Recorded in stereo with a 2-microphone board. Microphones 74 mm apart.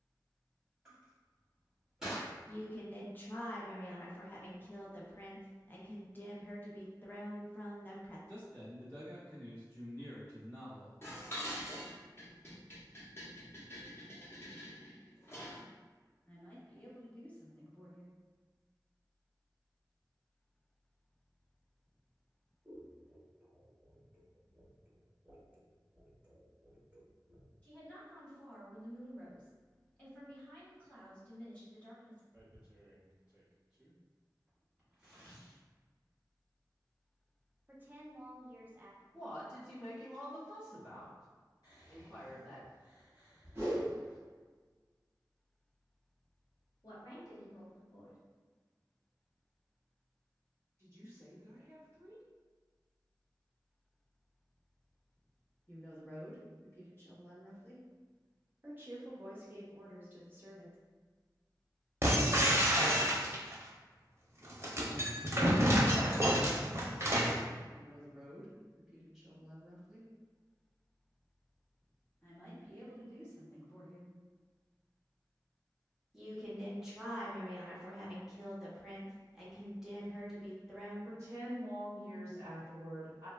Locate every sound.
0.8 s crushing: 5° right (ahead or behind), 1.3 m
2.5 s a woman speaking: 25° left (ahead or behind), 0.5 m
8.3 s a man speaking: 35° left (ahead or behind), 1.5 m
11.0 s dishes clattering: 30° left (ahead or behind), 0.7 m
16.3 s a woman speaking: 20° left (ahead or behind), 0.7 m
22.6 s scissors: 20° right (ahead or behind), 0.6 m
27.6 s a woman speaking: 20° left (ahead or behind), 1.4 m
32.3 s tearing paper: 10° right (ahead or behind), 1.2 m
37.7 s a woman speaking: 25° right (ahead or behind), 0.5 m
39.1 s a woman speaking: 10° right (ahead or behind), 1.2 m
41.6 s whispering: 65° left (ahead or behind), 1.5 m
43.5 s a whoosh: 30° right (ahead or behind), 1.1 m
46.8 s a woman speaking: 50° left (ahead or behind), 1.0 m
50.8 s a woman speaking: 30° right (ahead or behind), 0.9 m
55.7 s a woman speaking: 35° left (ahead or behind), 1.1 m
58.6 s a woman speaking: 25° right (ahead or behind), 0.6 m
62.0 s breaking glass: 35° right (ahead or behind), 0.5 m
67.7 s a woman speaking: 5° right (ahead or behind), 0.8 m
72.2 s a woman speaking: 30° left (ahead or behind), 1.3 m
76.1 s a woman speaking: 5° right (ahead or behind), 0.8 m
81.0 s a woman speaking: 35° right (ahead or behind), 0.9 m